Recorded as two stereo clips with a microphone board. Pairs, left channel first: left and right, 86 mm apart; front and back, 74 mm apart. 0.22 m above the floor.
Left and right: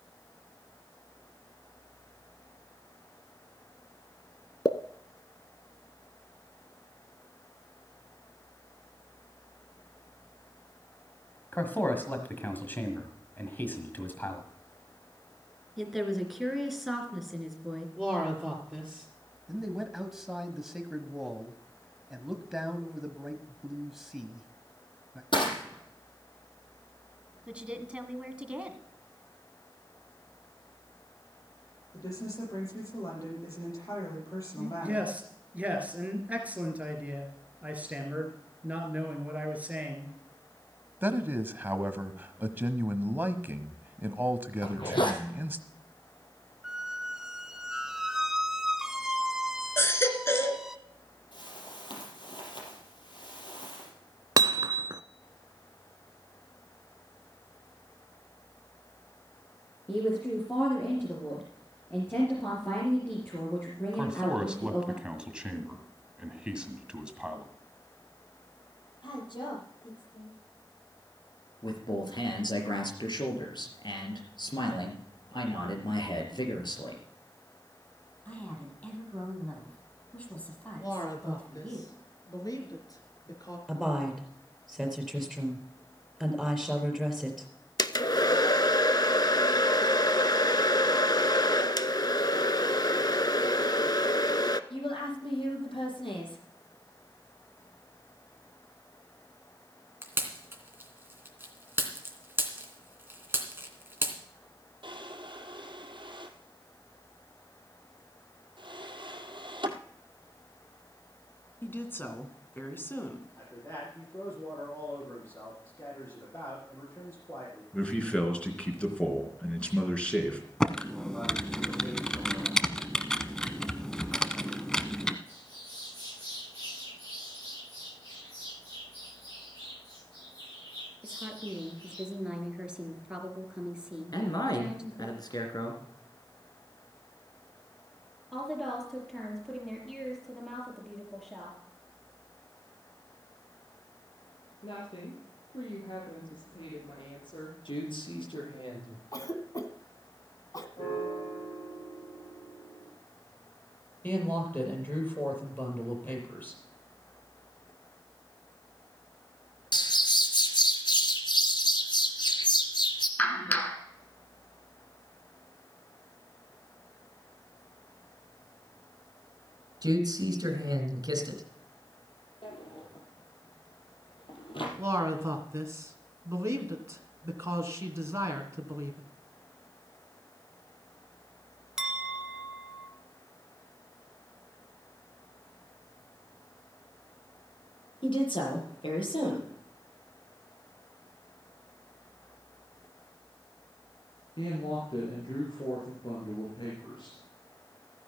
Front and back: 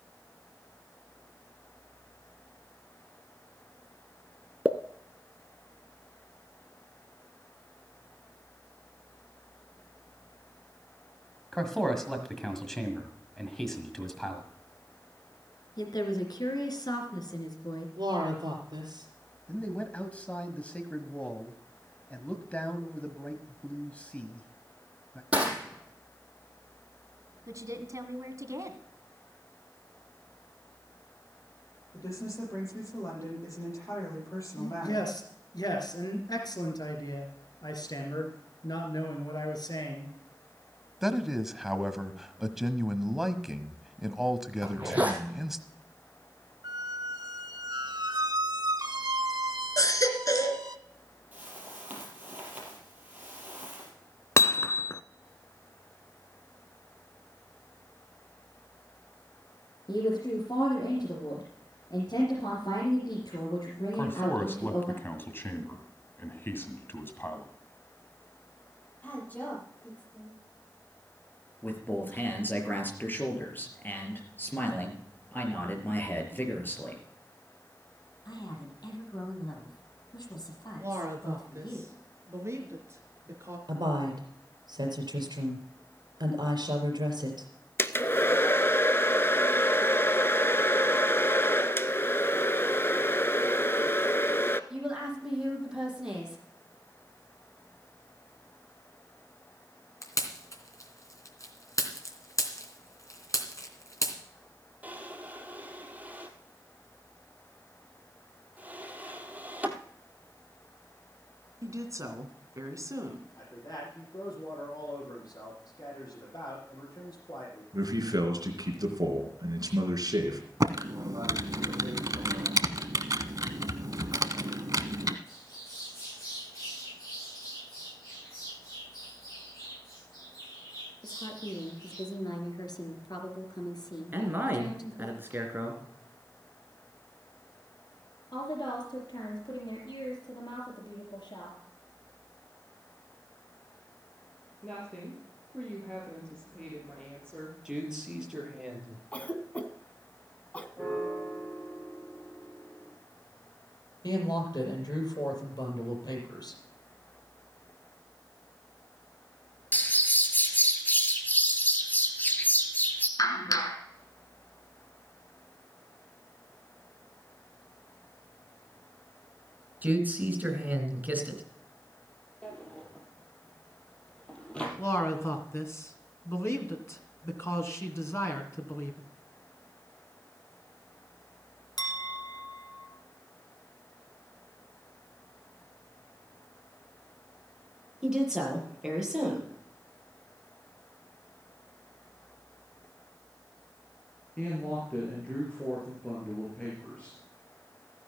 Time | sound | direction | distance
4.7 | a pop | 115° left | 0.9 m
11.5 | a man speaking | 75° left | 1.6 m
15.8 | a woman speaking | straight ahead | 3 m
18.0 | a man speaking | 175° left | 4.5 m
19.5 | a man speaking | 10° right | 1.1 m
25.3 | crushing | 110° left | 6 m
27.5 | a woman speaking | 160° right | 1.7 m
31.9 | a woman speaking | 45° left | 7 m
34.6 | a man speaking | 15° right | 3 m
41.0 | a man speaking | 100° right | 1.1 m
44.6 | a zipper | 110° left | 3 m
46.6 | a squeak | 175° right | 0.5 m
49.8 | a baby crying | 30° left | 2.5 m
51.3 | a whoosh | 115° left | 5 m
54.4 | hammering | 45° right | 0.6 m
59.9 | a woman speaking | 25° left | 4 m
63.9 | a man speaking | 20° right | 1.9 m
69.0 | a woman speaking | 65° left | 6.5 m
71.6 | a man speaking | 65° left | 4 m
78.2 | a woman speaking | 15° left | 6.5 m
80.8 | a man speaking | 130° left | 4 m
83.7 | a woman speaking | straight behind | 4 m
87.8 | a hair dryer | 55° left | 0.6 m
94.7 | a woman speaking | 100° left | 6.5 m
100.0 | a pop | 30° right | 2.5 m
104.8 | a drawer | 110° right | 1.8 m
111.6 | a woman speaking | 150° left | 2.5 m
113.4 | a man speaking | 35° left | 6.5 m
117.7 | a man speaking | 165° left | 3.5 m
120.6 | typing on a keyboard | 170° left | 0.9 m
125.3 | a bird | 50° left | 7.5 m
131.0 | a woman speaking | 10° right | 3.5 m
134.1 | a man speaking | 125° left | 2.5 m
138.3 | a woman speaking | 10° left | 5 m
144.6 | a woman speaking | 75° left | 5 m
147.7 | a man speaking | 100° left | 5 m
149.1 | a cough | 65° left | 2 m
150.8 | a piano | 90° left | 8.5 m
154.0 | a woman speaking | 25° left | 6.5 m
159.7 | a bird | 65° left | 1.5 m
163.2 | a clap | 25° left | 1.7 m
169.8 | a man speaking | 120° right | 2.5 m
172.4 | a drawer | 75° left | 3.5 m
174.8 | a man speaking | 40° right | 2.5 m
181.8 | a clink | 10° right | 2 m
188.0 | a woman speaking | 100° left | 6.5 m
194.4 | a woman speaking | 75° left | 5 m